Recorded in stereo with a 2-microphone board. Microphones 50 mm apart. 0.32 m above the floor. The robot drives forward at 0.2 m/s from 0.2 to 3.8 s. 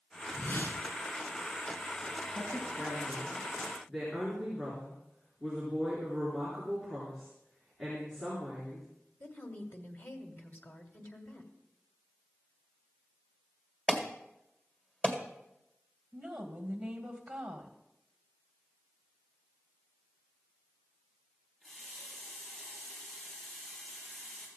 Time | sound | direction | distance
0.3 | a whoosh | 45° left (ahead or behind) | 0.9 m
2.3 | a woman speaking | 5° left (ahead or behind) | 3.5 m
9.2 | a woman speaking | 45° left (ahead or behind) | 1.5 m
13.9 | an alarm | 20° left (ahead or behind) | 1.7 m
16.1 | a woman speaking | 25° right (ahead or behind) | 2 m
21.6 | a running tap | 5° left (ahead or behind) | 5.5 m